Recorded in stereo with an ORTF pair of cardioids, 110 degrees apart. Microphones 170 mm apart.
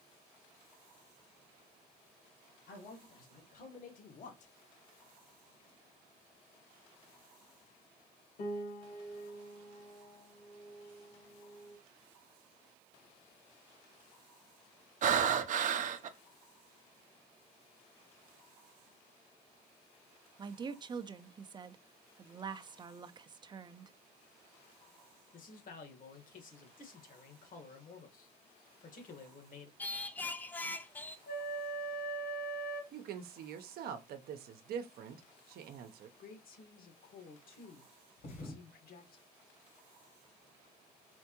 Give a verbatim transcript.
I want that, but culminating what? My dear children, he said, at last our luck has turned. This is valuable in cases of dysentery and cholera morbus, particularly when made... You can see yourself that this is different, she answered. Great seas of cold, too, was he projecting.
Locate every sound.
2.7 s a man speaking: 55° left, 2 m; by 4.5 s 50° left, 0.9 m
8.4 s a piano: 65° left, 2.5 m
15.0 s breathing: 50° right, 0.6 m
20.4 s a woman speaking: 25° right, 0.6 m
25.3 s a man speaking: 50° left, 1.5 m
29.8 s singing: 10° left, 0.5 m
31.3 s a flute: 55° left, 1.3 m
32.9 s a woman speaking: 65° right, 0.8 m
36.2 s a woman speaking: 60° left, 1.6 m
38.2 s a thud: 65° left, 2.5 m